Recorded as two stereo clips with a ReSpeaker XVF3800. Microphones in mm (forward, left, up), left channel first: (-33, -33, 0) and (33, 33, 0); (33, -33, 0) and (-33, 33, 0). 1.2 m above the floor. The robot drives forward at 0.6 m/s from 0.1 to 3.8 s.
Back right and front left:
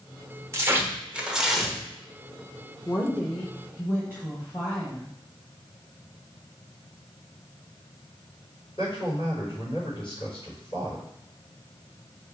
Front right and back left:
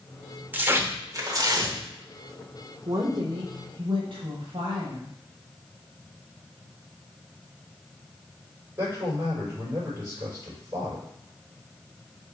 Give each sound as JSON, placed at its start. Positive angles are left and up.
{"t": 0.5, "sound": "tearing paper", "azimuth_deg": 80, "distance_m": 1.0}
{"t": 2.9, "sound": "a woman speaking", "azimuth_deg": 155, "distance_m": 0.9}
{"t": 8.8, "sound": "a man speaking", "azimuth_deg": -165, "distance_m": 3.5}